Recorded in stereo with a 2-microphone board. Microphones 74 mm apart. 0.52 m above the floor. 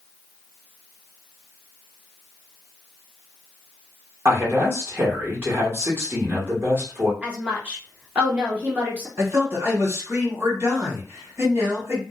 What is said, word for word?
I had asked Harry to have sixteen of the best for... As much. Oh no, he muttered something. I felt that I must scream or die, and now I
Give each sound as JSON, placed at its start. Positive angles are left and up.
{"t": 4.2, "sound": "a man speaking", "side_deg": -35, "distance_m": 1.5}
{"t": 7.2, "sound": "a woman speaking", "side_deg": -20, "distance_m": 0.8}
{"t": 9.2, "sound": "a man speaking", "side_deg": -40, "distance_m": 1.9}